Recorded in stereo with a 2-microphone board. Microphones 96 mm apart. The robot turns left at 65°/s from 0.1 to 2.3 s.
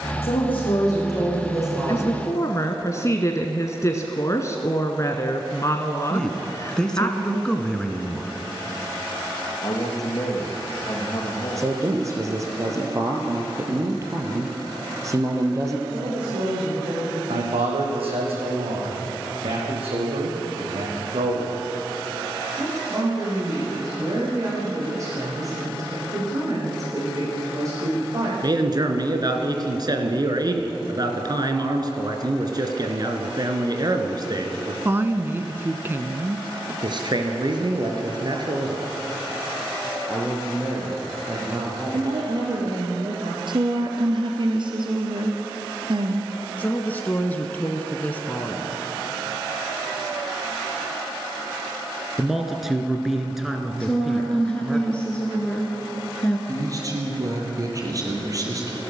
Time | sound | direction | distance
0.2 | a woman speaking | 85° left | 6.5 m
1.9 | a woman speaking | 35° left (ahead or behind) | 1.3 m
6.1 | a man speaking | 10° left (ahead or behind) | 1.6 m
9.6 | a man speaking | 40° left (ahead or behind) | 4.5 m
11.6 | a man speaking | 35° right (ahead or behind) | 3 m
15.9 | a woman speaking | 65° right (ahead or behind) | 8 m
17.3 | a man speaking | 80° right | 7.5 m
22.6 | a woman speaking | 35° right (ahead or behind) | 9.5 m
28.4 | a man speaking | 45° right (ahead or behind) | 2.5 m
34.9 | a woman speaking | 25° right (ahead or behind) | 1.1 m
36.8 | a man speaking | 50° right (ahead or behind) | 3 m
40.1 | a man speaking | 15° right (ahead or behind) | 5 m
41.9 | a woman speaking | 55° right (ahead or behind) | 4 m
43.5 | a woman speaking | 60° right (ahead or behind) | 2 m
46.6 | a woman speaking | 15° left (ahead or behind) | 1.4 m
52.2 | a man speaking | 5° right (ahead or behind) | 2 m
53.8 | a woman speaking | 10° left (ahead or behind) | 2.5 m
56.5 | a man speaking | 35° right (ahead or behind) | 4.5 m